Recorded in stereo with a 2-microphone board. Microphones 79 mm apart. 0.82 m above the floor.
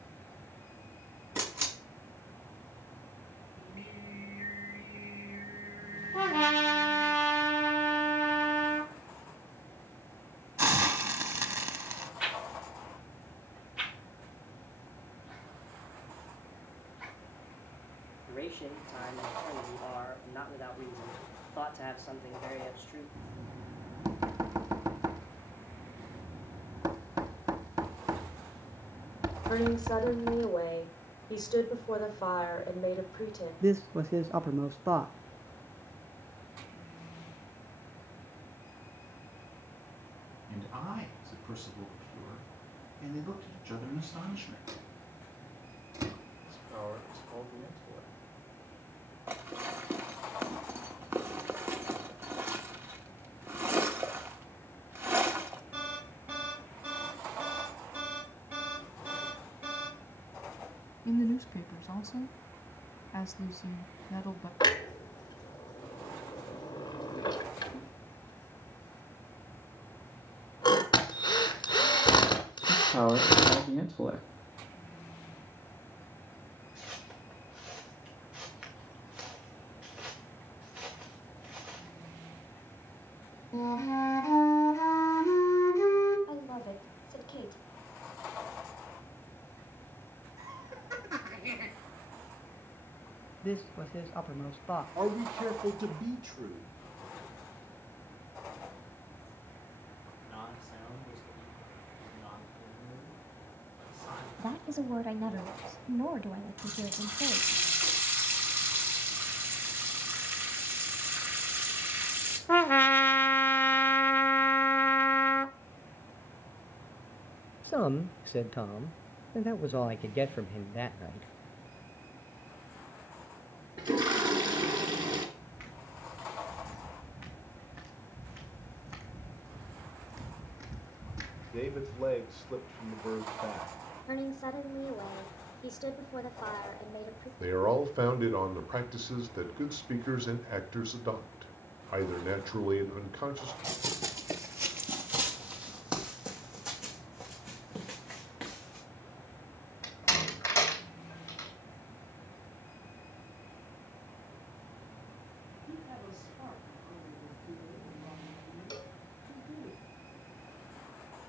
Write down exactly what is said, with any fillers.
Duration, time, and eternity are, not without reason, thought to have something very abstruse. Turning suddenly away, he stood before the fire and made a pretense. This was his uppermost thought. And I, said Percival the Pure, and they looked at each other in astonishment. This power is called the intellect. In the newspapers also? asked Lucy, nettled by... This power is called the intellect. I love it, said Kate. This was his uppermost thought. Are we careful to be true? Non-sound was the non-ordinary. That is a word I never use, nor do I like to hear it employed. Some, said Tom, and that was all I could get from him that night. David's legs slipped from the bird's back. Turning suddenly away, he stood before the fire and made a pretense. They are all founded on the practices that good speakers and actors adopt, either naturally and unconsciously.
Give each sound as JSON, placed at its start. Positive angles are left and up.
{"t": 1.4, "sound": "a camera shutter", "side_deg": -30, "distance_m": 5.5}
{"t": 3.6, "sound": "singing", "side_deg": -85, "distance_m": 3.0}
{"t": 6.1, "sound": "a trumpet", "side_deg": 20, "distance_m": 4.0}
{"t": 10.6, "sound": "a hiss", "side_deg": -35, "distance_m": 0.8}
{"t": 12.2, "sound": "a whoosh", "side_deg": -15, "distance_m": 2.5}
{"t": 18.3, "sound": "a man speaking", "side_deg": 25, "distance_m": 2.5}
{"t": 23.1, "sound": "knocking", "side_deg": -50, "distance_m": 1.1}
{"t": 29.5, "sound": "a woman speaking", "side_deg": 60, "distance_m": 3.0}
{"t": 33.6, "sound": "a man speaking", "side_deg": -35, "distance_m": 0.5}
{"t": 40.5, "sound": "a man speaking", "side_deg": -35, "distance_m": 5.5}
{"t": 44.7, "sound": "a microwave", "side_deg": -50, "distance_m": 1.3}
{"t": 46.4, "sound": "a man speaking", "side_deg": -35, "distance_m": 3.5}
{"t": 49.3, "sound": "dishes clattering", "side_deg": -30, "distance_m": 1.1}
{"t": 55.7, "sound": "an alarm", "side_deg": -25, "distance_m": 6.0}
{"t": 61.0, "sound": "a woman speaking", "side_deg": 45, "distance_m": 1.0}
{"t": 64.6, "sound": "a clunk", "side_deg": 70, "distance_m": 1.7}
{"t": 70.9, "sound": "a drill", "side_deg": 85, "distance_m": 1.7}
{"t": 72.7, "sound": "a man speaking", "side_deg": 0, "distance_m": 1.4}
{"t": 76.8, "sound": "footsteps", "side_deg": -10, "distance_m": 6.0}
{"t": 83.5, "sound": "a flute", "side_deg": 40, "distance_m": 1.7}
{"t": 86.3, "sound": "a woman speaking", "side_deg": 70, "distance_m": 2.5}
{"t": 90.4, "sound": "laughter", "side_deg": -50, "distance_m": 1.5}
{"t": 93.4, "sound": "a man speaking", "side_deg": 20, "distance_m": 0.9}
{"t": 95.0, "sound": "a man speaking", "side_deg": -60, "distance_m": 1.6}
{"t": 100.2, "sound": "a man speaking", "side_deg": -15, "distance_m": 6.0}
{"t": 104.4, "sound": "a woman speaking", "side_deg": -35, "distance_m": 1.1}
{"t": 106.6, "sound": "a running tap", "side_deg": -30, "distance_m": 1.3}
{"t": 112.5, "sound": "a trumpet", "side_deg": 25, "distance_m": 0.5}
{"t": 117.6, "sound": "a man speaking", "side_deg": 25, "distance_m": 0.5}
{"t": 123.8, "sound": "a toilet flushing", "side_deg": -70, "distance_m": 2.5}
{"t": 125.3, "sound": "footsteps", "side_deg": -30, "distance_m": 5.5}
{"t": 131.5, "sound": "a man speaking", "side_deg": 0, "distance_m": 2.5}
{"t": 134.1, "sound": "a woman speaking", "side_deg": 60, "distance_m": 1.7}
{"t": 137.4, "sound": "a man speaking", "side_deg": -70, "distance_m": 1.7}
{"t": 143.6, "sound": "running footsteps", "side_deg": -40, "distance_m": 1.1}
{"t": 149.8, "sound": "a door slam", "side_deg": 35, "distance_m": 3.0}
{"t": 155.5, "sound": "a woman speaking", "side_deg": -70, "distance_m": 5.0}
{"t": 158.7, "sound": "a cowbell", "side_deg": 75, "distance_m": 1.1}